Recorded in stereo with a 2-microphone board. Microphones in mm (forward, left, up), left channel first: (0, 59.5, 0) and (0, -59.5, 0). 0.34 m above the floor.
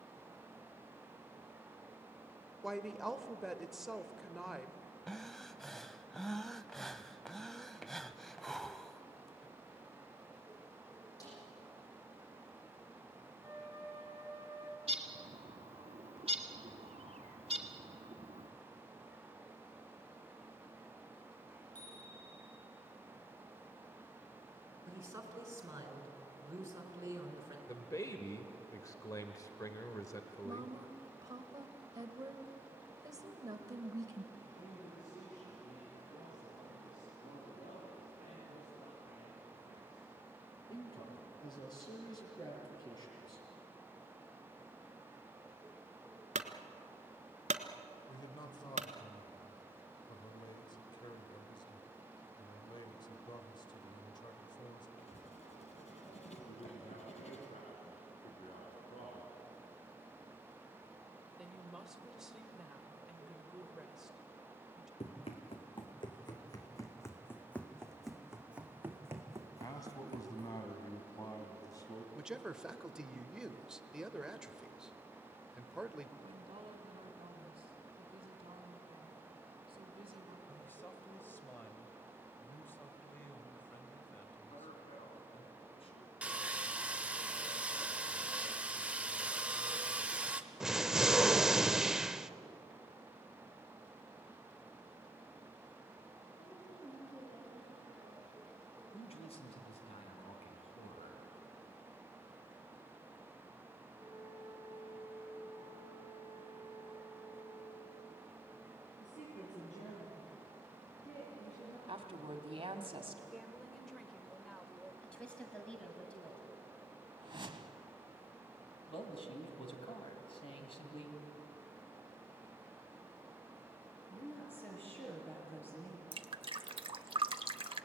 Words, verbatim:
Why, the alphabet itself connived. He softly smiled, grew softly on the front. The baby, exclaimed Springer resentfully. Mama, Papa, Edward, is there nothing we can... Income is a series of gratifications. We had not thought of her ways of terrible wisdom, and her ways of brought us to the uncharted forms of Then you must go to sleep now and get a good rest. Asked what was the matter, he replied with a slow... Whichever faculty you use, the other atrophies. And partly... When Dollar never comes, the busy time will come. So busy with me. Softly smiled, moved softly on the friendly phantoms. Who'd listen to this dialogue in horror? Secrets in general. Afterward, the ancestor. Gambling and drinking will now be over. A twist of the lever would do it. Above the sheet was a card saying simply, I'm not so sure about those names.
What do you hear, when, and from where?
2.6 s a woman speaking: 5° right (ahead or behind), 1.0 m
5.1 s breathing: 5° left (ahead or behind), 0.7 m
11.2 s a snare drum: 30° left (ahead or behind), 9 m
13.4 s a flute: 30° right (ahead or behind), 2.5 m
14.9 s a bird: 50° right (ahead or behind), 1.7 m
21.8 s a bicycle bell: 70° left (ahead or behind), 9 m
24.9 s a man speaking: 20° right (ahead or behind), 3.5 m
27.7 s a man speaking: 25° left (ahead or behind), 1.1 m
30.4 s a woman speaking: 30° right (ahead or behind), 1.7 m
34.3 s a man speaking: 80° left, 7.5 m
40.7 s a man speaking: 35° left (ahead or behind), 7 m
46.4 s a clunk: 70° right (ahead or behind), 1.1 m
48.1 s a man speaking: 35° left (ahead or behind), 1.5 m
55.0 s writing: 60° left (ahead or behind), 3 m
56.5 s a man speaking: 60° left (ahead or behind), 3.5 m
61.4 s a woman speaking: 5° right (ahead or behind), 1.5 m
65.0 s running footsteps: 50° left (ahead or behind), 2 m; by 70.5 s 40° right (ahead or behind), 2 m
69.6 s a man speaking: 30° left (ahead or behind), 2.5 m
72.1 s a man speaking: 5° right (ahead or behind), 0.9 m
76.2 s a woman speaking: 45° right (ahead or behind), 2 m
80.5 s a man speaking: 15° left (ahead or behind), 1.4 m
84.5 s a man speaking: 50° left (ahead or behind), 4 m
86.2 s sawing: 10° right (ahead or behind), 0.9 m
90.6 s an explosion: 5° right (ahead or behind), 0.6 m
96.4 s a woman speaking: 25° left (ahead or behind), 7.5 m
98.9 s a man speaking: 55° left (ahead or behind), 3 m
103.9 s a flute: 35° right (ahead or behind), 3 m
109.0 s a woman speaking: 65° left (ahead or behind), 5.5 m
111.9 s a woman speaking: 45° right (ahead or behind), 1.9 m
113.3 s a woman speaking: centre (ahead or behind), 1.2 m
115.0 s a woman speaking: 10° left (ahead or behind), 1.9 m
117.2 s a whoosh: 40° right (ahead or behind), 1.0 m
118.9 s a man speaking: 45° left (ahead or behind), 2.5 m
124.1 s a woman speaking: 20° left (ahead or behind), 6 m
126.1 s dripping: 45° right (ahead or behind), 0.7 m